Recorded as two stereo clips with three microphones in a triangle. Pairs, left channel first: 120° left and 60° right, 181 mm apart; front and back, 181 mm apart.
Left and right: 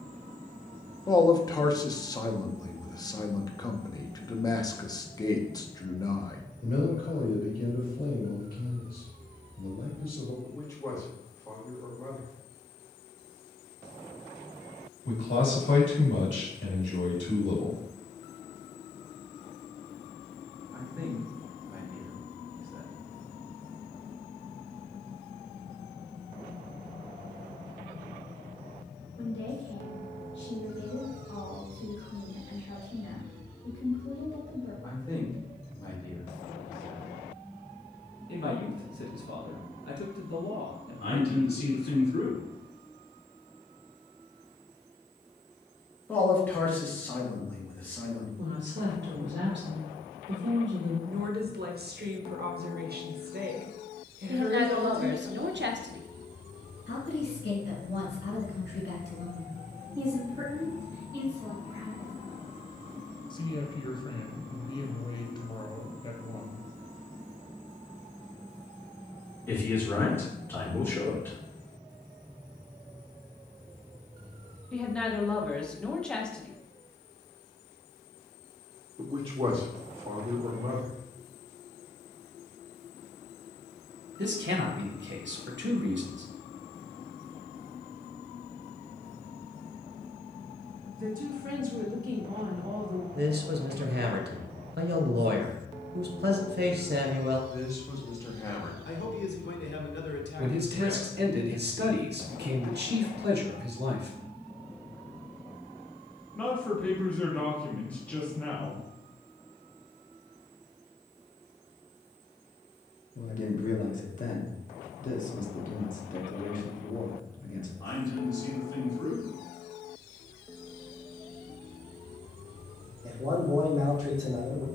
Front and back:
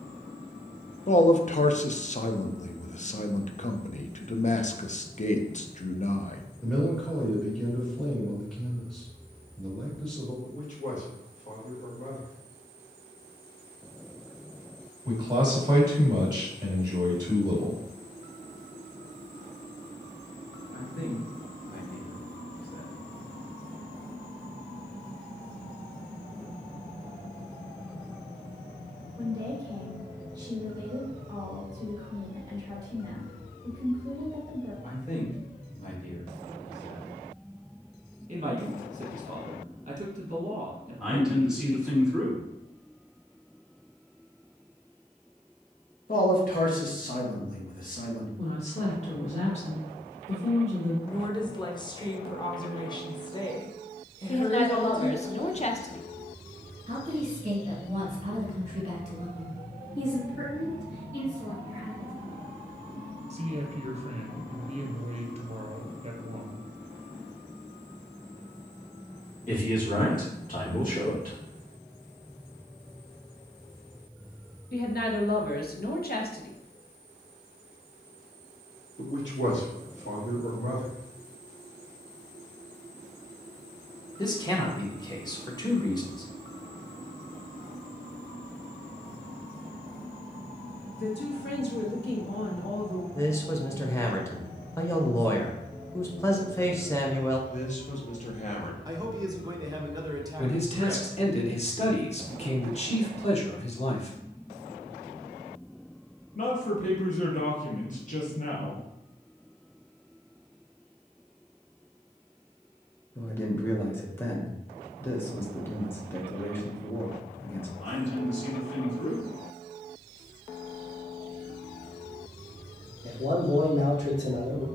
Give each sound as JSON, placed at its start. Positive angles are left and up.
{"t": 1.1, "sound": "a man speaking", "azimuth_deg": 50, "distance_m": 0.6}
{"t": 6.6, "sound": "a man speaking", "azimuth_deg": 85, "distance_m": 2.0}
{"t": 10.4, "sound": "a man speaking", "azimuth_deg": 50, "distance_m": 2.0}
{"t": 15.1, "sound": "a man speaking", "azimuth_deg": 110, "distance_m": 2.0}
{"t": 20.7, "sound": "a man speaking", "azimuth_deg": 10, "distance_m": 1.4}
{"t": 29.2, "sound": "a woman speaking", "azimuth_deg": 110, "distance_m": 1.9}
{"t": 34.8, "sound": "a man speaking", "azimuth_deg": 50, "distance_m": 1.6}
{"t": 38.3, "sound": "a man speaking", "azimuth_deg": 135, "distance_m": 1.6}
{"t": 41.0, "sound": "a man speaking", "azimuth_deg": 95, "distance_m": 2.5}
{"t": 46.1, "sound": "a man speaking", "azimuth_deg": 40, "distance_m": 1.7}
{"t": 48.4, "sound": "a woman speaking", "azimuth_deg": -50, "distance_m": 1.3}
{"t": 51.1, "sound": "a woman speaking", "azimuth_deg": -60, "distance_m": 0.9}
{"t": 54.3, "sound": "a woman speaking", "azimuth_deg": -50, "distance_m": 0.7}
{"t": 56.9, "sound": "a woman speaking", "azimuth_deg": 130, "distance_m": 2.0}
{"t": 60.0, "sound": "a woman speaking", "azimuth_deg": 5, "distance_m": 2.0}
{"t": 63.3, "sound": "a man speaking", "azimuth_deg": 170, "distance_m": 0.7}
{"t": 69.5, "sound": "a man speaking", "azimuth_deg": 45, "distance_m": 2.5}
{"t": 74.7, "sound": "a woman speaking", "azimuth_deg": 35, "distance_m": 0.9}
{"t": 79.0, "sound": "a man speaking", "azimuth_deg": 0, "distance_m": 2.5}
{"t": 84.2, "sound": "a man speaking", "azimuth_deg": -65, "distance_m": 1.2}
{"t": 91.0, "sound": "a woman speaking", "azimuth_deg": -20, "distance_m": 1.8}
{"t": 93.2, "sound": "a man speaking", "azimuth_deg": -70, "distance_m": 0.9}
{"t": 97.5, "sound": "a man speaking", "azimuth_deg": 50, "distance_m": 1.1}
{"t": 98.8, "sound": "a man speaking", "azimuth_deg": 110, "distance_m": 1.0}
{"t": 100.4, "sound": "a man speaking", "azimuth_deg": -50, "distance_m": 1.2}
{"t": 106.3, "sound": "a man speaking", "azimuth_deg": 40, "distance_m": 1.1}
{"t": 113.2, "sound": "a man speaking", "azimuth_deg": 80, "distance_m": 1.1}
{"t": 117.8, "sound": "a man speaking", "azimuth_deg": 50, "distance_m": 2.5}
{"t": 123.0, "sound": "a man speaking", "azimuth_deg": 5, "distance_m": 2.5}